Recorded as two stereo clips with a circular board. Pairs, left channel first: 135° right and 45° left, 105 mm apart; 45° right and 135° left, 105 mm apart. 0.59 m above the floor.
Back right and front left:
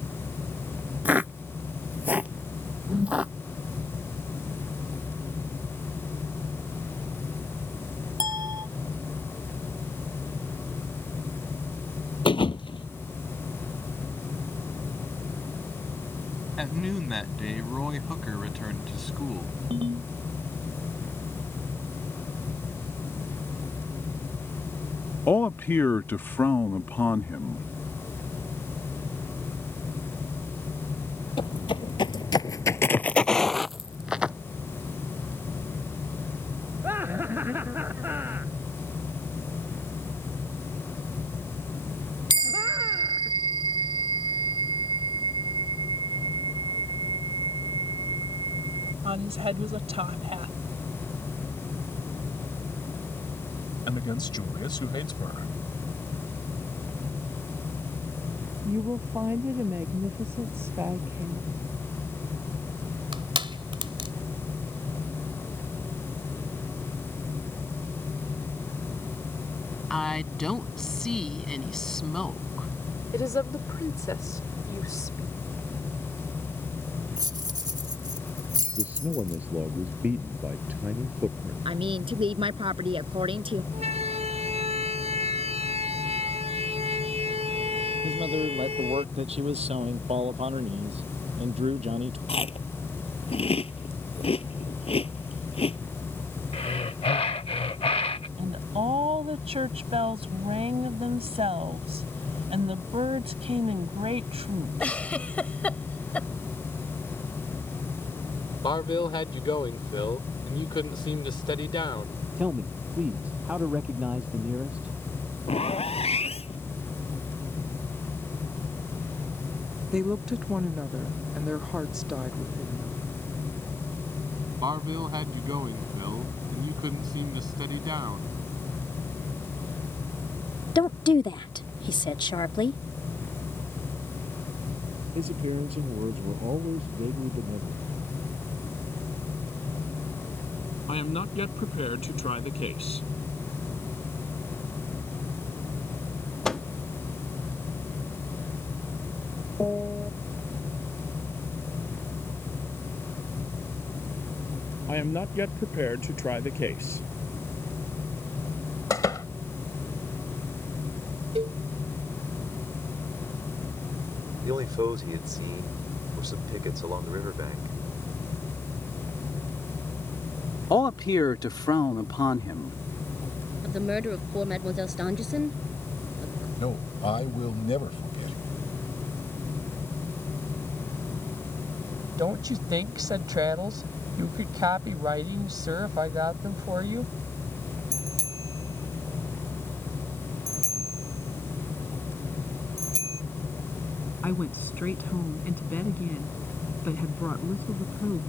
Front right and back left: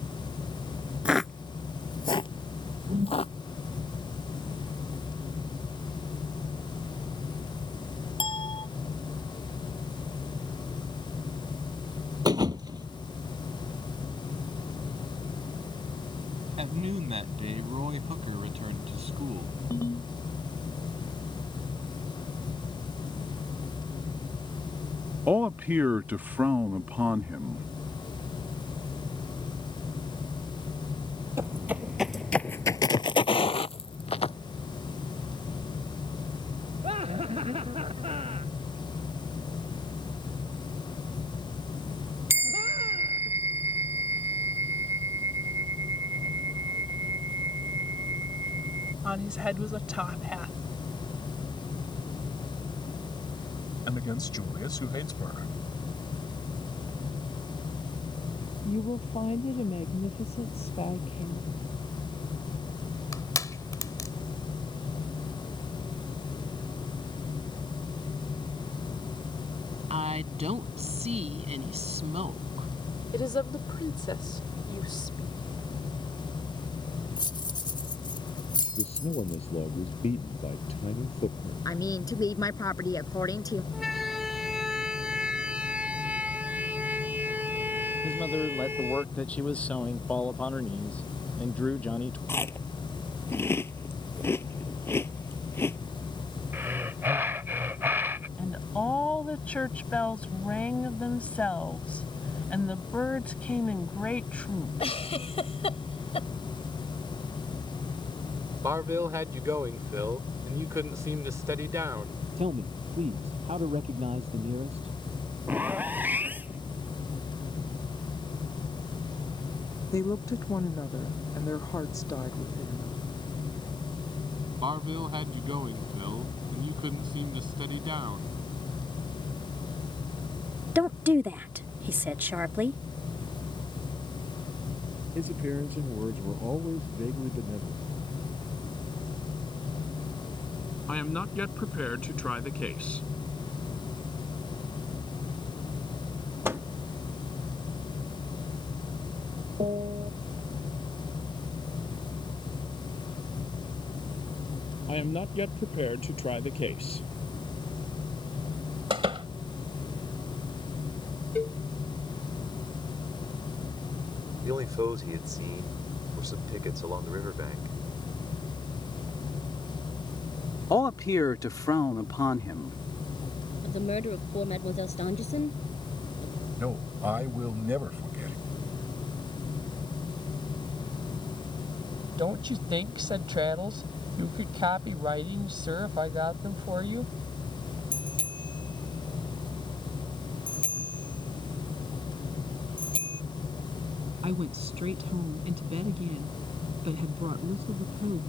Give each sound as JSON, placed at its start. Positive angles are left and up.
{"t": 1.1, "sound": "footsteps", "azimuth_deg": 85}
{"t": 2.9, "sound": "a whoosh", "azimuth_deg": 130}
{"t": 8.2, "sound": "a clink", "azimuth_deg": -5}
{"t": 12.2, "sound": "a thud", "azimuth_deg": -175}
{"t": 16.6, "sound": "a man speaking", "azimuth_deg": 135}
{"t": 19.7, "sound": "a ringtone", "azimuth_deg": 15}
{"t": 25.3, "sound": "a man speaking", "azimuth_deg": -175}
{"t": 31.4, "sound": "footsteps", "azimuth_deg": -165}
{"t": 36.8, "sound": "laughter", "azimuth_deg": 115}
{"t": 42.3, "sound": "a bell", "azimuth_deg": 75}
{"t": 49.0, "sound": "a woman speaking", "azimuth_deg": 55}
{"t": 53.9, "sound": "a man speaking", "azimuth_deg": -95}
{"t": 58.6, "sound": "a woman speaking", "azimuth_deg": -25}
{"t": 63.1, "sound": "crushing", "azimuth_deg": 10}
{"t": 69.9, "sound": "a woman speaking", "azimuth_deg": 140}
{"t": 73.1, "sound": "a woman speaking", "azimuth_deg": -80}
{"t": 77.2, "sound": "keys jangling", "azimuth_deg": 0}
{"t": 78.7, "sound": "a man speaking", "azimuth_deg": -30}
{"t": 81.7, "sound": "a woman speaking", "azimuth_deg": 10}
{"t": 83.7, "sound": "a siren", "azimuth_deg": 45}
{"t": 88.0, "sound": "a man speaking", "azimuth_deg": 35}
{"t": 92.3, "sound": "chewing", "azimuth_deg": -110}
{"t": 96.5, "sound": "breathing", "azimuth_deg": -155}
{"t": 98.4, "sound": "a woman speaking", "azimuth_deg": 35}
{"t": 104.8, "sound": "a giggle", "azimuth_deg": -60}
{"t": 108.6, "sound": "a man speaking", "azimuth_deg": -165}
{"t": 112.4, "sound": "a man speaking", "azimuth_deg": 120}
{"t": 115.5, "sound": "a zipper", "azimuth_deg": -150}
{"t": 119.9, "sound": "a woman speaking", "azimuth_deg": -35}
{"t": 124.6, "sound": "a man speaking", "azimuth_deg": 95}
{"t": 130.8, "sound": "a woman speaking", "azimuth_deg": -160}
{"t": 135.2, "sound": "a man speaking", "azimuth_deg": 65}
{"t": 140.9, "sound": "a woman speaking", "azimuth_deg": -125}
{"t": 146.4, "sound": "a microwave", "azimuth_deg": 145}
{"t": 149.6, "sound": "a piano", "azimuth_deg": 145}
{"t": 154.9, "sound": "a woman speaking", "azimuth_deg": -70}
{"t": 158.9, "sound": "a door slam", "azimuth_deg": 170}
{"t": 161.3, "sound": "a cowbell", "azimuth_deg": 30}
{"t": 164.4, "sound": "a man speaking", "azimuth_deg": 90}
{"t": 170.7, "sound": "a man speaking", "azimuth_deg": -95}
{"t": 173.6, "sound": "a woman speaking", "azimuth_deg": -40}
{"t": 176.6, "sound": "a man speaking", "azimuth_deg": -155}
{"t": 182.2, "sound": "a woman speaking", "azimuth_deg": 95}
{"t": 187.9, "sound": "a bicycle bell", "azimuth_deg": 100}
{"t": 194.2, "sound": "a woman speaking", "azimuth_deg": 155}